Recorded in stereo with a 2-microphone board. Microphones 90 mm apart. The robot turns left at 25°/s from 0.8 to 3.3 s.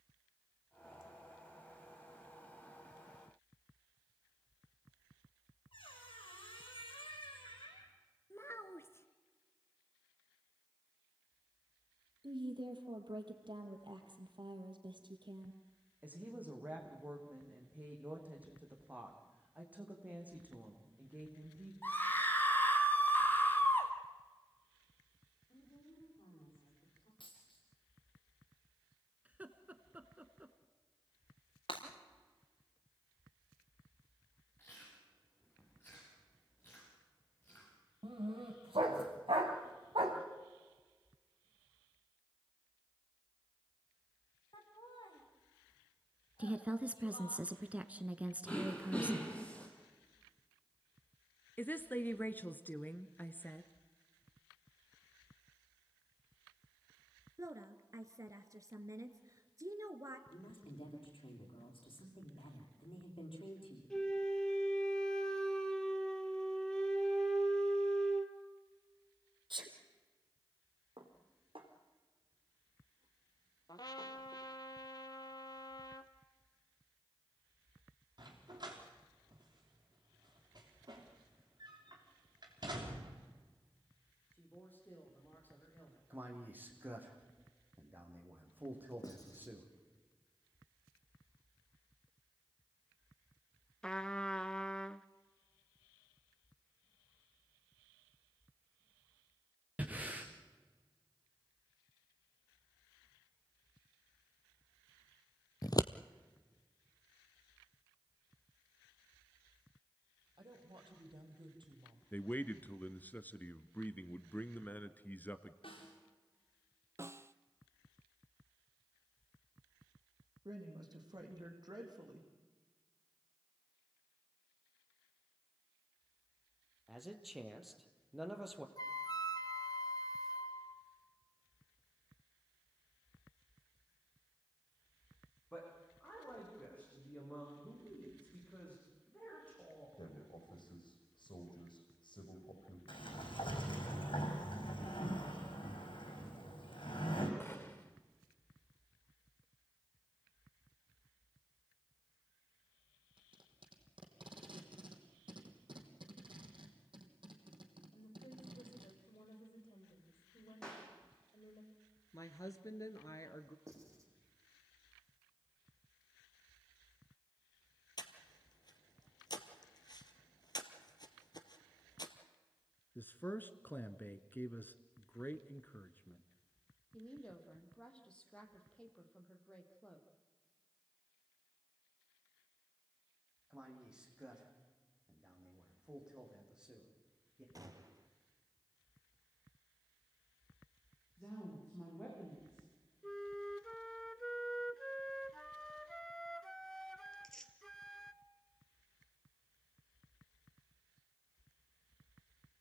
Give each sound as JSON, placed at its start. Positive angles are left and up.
{"t": 5.7, "sound": "a squeak", "side_deg": 70, "distance_m": 5.5}
{"t": 8.3, "sound": "a child speaking", "side_deg": 30, "distance_m": 1.4}
{"t": 12.2, "sound": "a woman speaking", "side_deg": -60, "distance_m": 3.0}
{"t": 16.0, "sound": "a woman speaking", "side_deg": -20, "distance_m": 5.0}
{"t": 21.8, "sound": "a scream", "side_deg": 20, "distance_m": 3.5}
{"t": 25.5, "sound": "a woman speaking", "side_deg": 80, "distance_m": 10.0}
{"t": 27.2, "sound": "a dropped coin", "side_deg": 70, "distance_m": 7.0}
{"t": 29.2, "sound": "laughter", "side_deg": -15, "distance_m": 1.4}
{"t": 31.7, "sound": "breaking glass", "side_deg": 85, "distance_m": 6.0}
{"t": 34.6, "sound": "chewing", "side_deg": 20, "distance_m": 9.5}
{"t": 38.0, "sound": "a dog barking", "side_deg": -75, "distance_m": 4.0}
{"t": 44.5, "sound": "laughter", "side_deg": 60, "distance_m": 7.0}
{"t": 46.4, "sound": "a woman speaking", "side_deg": -15, "distance_m": 1.1}
{"t": 48.5, "sound": "throat clearing", "side_deg": 15, "distance_m": 4.5}
{"t": 51.6, "sound": "a woman speaking", "side_deg": 20, "distance_m": 1.3}
{"t": 57.4, "sound": "a woman speaking", "side_deg": -40, "distance_m": 1.8}
{"t": 60.3, "sound": "a woman speaking", "side_deg": 80, "distance_m": 7.5}
{"t": 63.9, "sound": "a flute", "side_deg": 10, "distance_m": 1.8}
{"t": 69.5, "sound": "a sneeze", "side_deg": -60, "distance_m": 3.5}
{"t": 71.0, "sound": "dishes clattering", "side_deg": -75, "distance_m": 3.5}
{"t": 73.7, "sound": "a trumpet", "side_deg": 50, "distance_m": 1.2}
{"t": 78.2, "sound": "a dog barking", "side_deg": -50, "distance_m": 5.0}
{"t": 84.3, "sound": "a man speaking", "side_deg": 20, "distance_m": 6.5}
{"t": 86.1, "sound": "a man speaking", "side_deg": -20, "distance_m": 5.0}
{"t": 89.0, "sound": "writing", "side_deg": 45, "distance_m": 3.5}
{"t": 93.8, "sound": "a trumpet", "side_deg": 10, "distance_m": 0.6}
{"t": 99.8, "sound": "breathing", "side_deg": -15, "distance_m": 3.0}
{"t": 105.6, "sound": "scissors", "side_deg": 45, "distance_m": 0.7}
{"t": 110.4, "sound": "a woman speaking", "side_deg": -65, "distance_m": 4.0}
{"t": 112.1, "sound": "a man speaking", "side_deg": 20, "distance_m": 1.2}
{"t": 115.6, "sound": "a snare drum", "side_deg": 85, "distance_m": 8.5}
{"t": 117.0, "sound": "a snare drum", "side_deg": -30, "distance_m": 0.7}
{"t": 120.5, "sound": "a man speaking", "side_deg": -50, "distance_m": 4.5}
{"t": 126.9, "sound": "a man speaking", "side_deg": -5, "distance_m": 2.5}
{"t": 128.8, "sound": "a flute", "side_deg": 50, "distance_m": 0.9}
{"t": 135.5, "sound": "a man speaking", "side_deg": 15, "distance_m": 8.0}
{"t": 140.0, "sound": "a man speaking", "side_deg": 65, "distance_m": 5.0}
{"t": 142.9, "sound": "a sliding door", "side_deg": 70, "distance_m": 5.5}
{"t": 147.4, "sound": "a gunshot", "side_deg": 25, "distance_m": 3.0}
{"t": 153.2, "sound": "tape being pulled", "side_deg": -70, "distance_m": 3.5}
{"t": 157.9, "sound": "a woman speaking", "side_deg": 80, "distance_m": 8.0}
{"t": 160.6, "sound": "a clap", "side_deg": 10, "distance_m": 6.5}
{"t": 162.1, "sound": "a woman speaking", "side_deg": 40, "distance_m": 1.6}
{"t": 163.7, "sound": "writing", "side_deg": -35, "distance_m": 5.5}
{"t": 168.0, "sound": "breathing", "side_deg": 55, "distance_m": 1.7}
{"t": 172.9, "sound": "a man speaking", "side_deg": 20, "distance_m": 1.1}
{"t": 176.9, "sound": "a woman speaking", "side_deg": 10, "distance_m": 3.5}
{"t": 183.5, "sound": "a man speaking", "side_deg": -10, "distance_m": 6.5}
{"t": 187.6, "sound": "a gunshot", "side_deg": -40, "distance_m": 2.0}
{"t": 191.2, "sound": "a woman speaking", "side_deg": 10, "distance_m": 8.5}
{"t": 193.0, "sound": "a flute", "side_deg": 5, "distance_m": 0.7}
{"t": 197.1, "sound": "tearing paper", "side_deg": 5, "distance_m": 1.8}